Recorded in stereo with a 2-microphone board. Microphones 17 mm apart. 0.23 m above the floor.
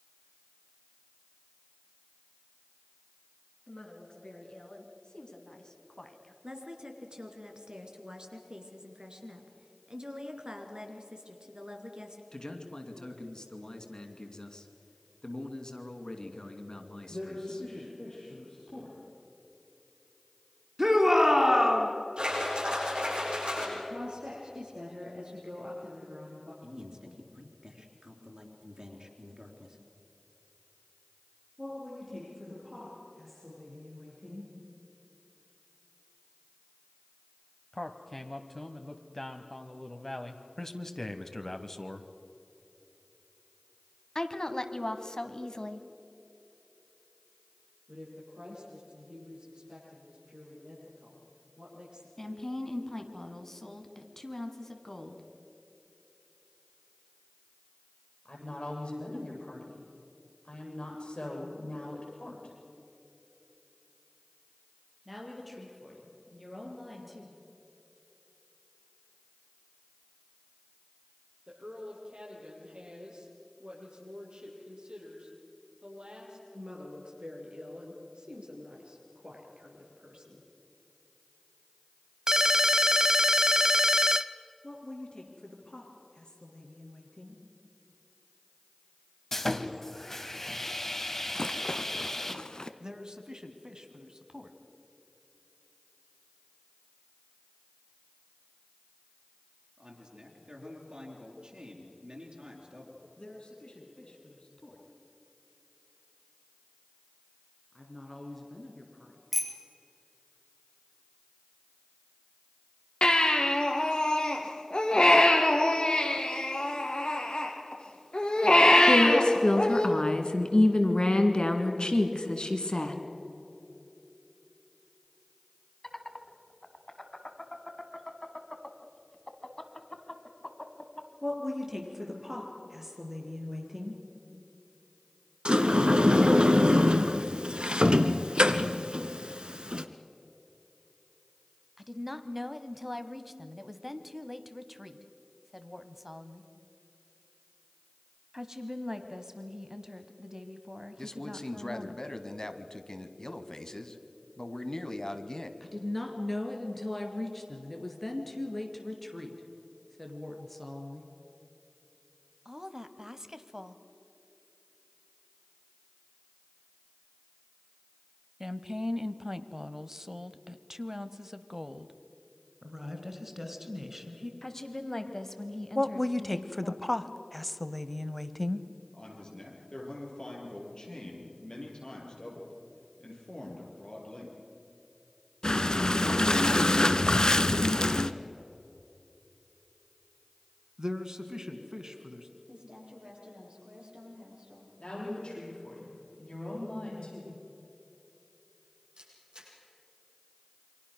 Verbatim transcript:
The mother looks very ill and seems a nice, quiet girl. Leslie took the children upstairs to wash their faces and freshen up, and Julia Cloud led her sister to the lovely guest room. To judge by the tokens the wise man gives us, the mourners are already going about my streets. Prospect is better as we go up the river on a boat. In the instant, he might dash out the light and vanish in the darkness. What will you take for the pot? Asked the lady in waiting. Carp came up to him and looked down upon the little valley. Christmas Day, Mister Vavasor. I cannot let you off so easily. But if the Christ which the Hebrews expected was purely mythical, what makes the champagne in pint bottles sold at two ounces of gold? I've not always been of your party. I am not so now at heart. Now we've a treat for you, in your own line too. The Earl of Cadogan has what his lordship considers the last... The mother looks very ill and seems a nice, quiet kind of person. What will you take for the pot? Asked the lady in waiting. There is sufficient fish for their support. On his neck, there hung a fine gold chain, many times double. There is sufficient fish for their support. I've not always been of your party. Tears filled her eyes and even ran down her cheeks as she sat. What will you take for the pot? Asked the lady in waiting. I did not know it until I reached them, and it was then too late to retreat, said Wharton solemnly. Had she been like this when he entered the day before? This wood seems rather better than that we took in at Yellow Faces, but we're nearly out again. I did not know it until I reached them, and it was then too late to retreat, said Wharton solemnly. All that basketful. Champagne in pint bottles sold at two ounces of gold. Arrived at his destination, he... Had she been like this when he entered... What will you take for the pot? Asked the lady in waiting. On his neck there hung a fine gold chain, many times double, and formed of broad link. There is sufficient fish for their... His statue rested on a square stone pedestal. Now we have a treat for you, in your own line too.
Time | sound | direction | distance
3.7 | a woman speaking | 65° left (ahead or behind) | 4 m
6.4 | a woman speaking | 55° right (ahead or behind) | 3 m
12.3 | a man speaking | 50° left (ahead or behind) | 2.5 m
17.1 | a man speaking | 30° left (ahead or behind) | 7 m
20.8 | a shout | 20° right (ahead or behind) | 2.5 m
22.2 | a splash | 75° right (ahead or behind) | 9 m
23.8 | a woman speaking | 80° right | 5 m
26.6 | a man speaking | 45° right (ahead or behind) | 3.5 m
31.6 | a woman speaking | 10° right (ahead or behind) | 7.5 m
37.7 | a man speaking | 15° left (ahead or behind) | 1.1 m
40.6 | a man speaking | 25° left (ahead or behind) | 1.2 m
44.1 | a woman speaking | 45° left (ahead or behind) | 1.7 m
47.9 | a woman speaking | 80° right | 8.5 m
52.2 | a woman speaking | 20° left (ahead or behind) | 2.5 m
58.2 | a woman speaking | 80° left | 9.5 m
65.0 | a woman speaking | 5° right (ahead or behind) | 6 m
71.5 | a woman speaking | 80° right | 6.5 m
76.5 | a woman speaking | 70° right (ahead or behind) | 6 m
82.3 | a ringtone | 35° right (ahead or behind) | 0.7 m
84.6 | a woman speaking | 70° left (ahead or behind) | 3.5 m
89.3 | sawing | 25° left (ahead or behind) | 1.5 m
91.3 | a rattle | 45° left (ahead or behind) | 1.0 m
92.8 | a man speaking | 45° right (ahead or behind) | 2 m
99.8 | a man speaking | 55° right (ahead or behind) | 5 m
103.2 | a man speaking | 80° left | 8.5 m
107.7 | a woman speaking | 5° left (ahead or behind) | 3 m
109.3 | a bicycle bell | 15° right (ahead or behind) | 3.5 m
113.0 | a baby crying | 60° left (ahead or behind) | 3 m
118.9 | a woman speaking | 60° left (ahead or behind) | 2.5 m
125.8 | laughter | 30° left (ahead or behind) | 2.0 m
131.2 | a woman speaking | 25° right (ahead or behind) | 5 m
135.4 | a sliding door | 70° right (ahead or behind) | 1.1 m
141.8 | a woman speaking | 10° right (ahead or behind) | 1.3 m
148.3 | a woman speaking | 30° right (ahead or behind) | 1.2 m
151.0 | a man speaking | 35° left (ahead or behind) | 1.5 m
155.6 | a woman speaking | 5° left (ahead or behind) | 3.5 m
162.4 | a woman speaking | 30° right (ahead or behind) | 1.1 m
168.4 | a woman speaking | 25° right (ahead or behind) | 1.0 m
172.6 | a woman speaking | 10° right (ahead or behind) | 2.5 m
174.4 | a woman speaking | 25° left (ahead or behind) | 1.5 m
175.8 | a woman speaking | 5° left (ahead or behind) | 0.9 m
178.9 | a man speaking | 45° left (ahead or behind) | 6.5 m
185.4 | breathing | 50° left (ahead or behind) | 0.9 m
190.8 | a man speaking | 35° right (ahead or behind) | 2.5 m
192.5 | a woman speaking | 80° right | 7.5 m
194.8 | a woman speaking | 75° left (ahead or behind) | 9.5 m
199.0 | a camera shutter | 80° right | 8.5 m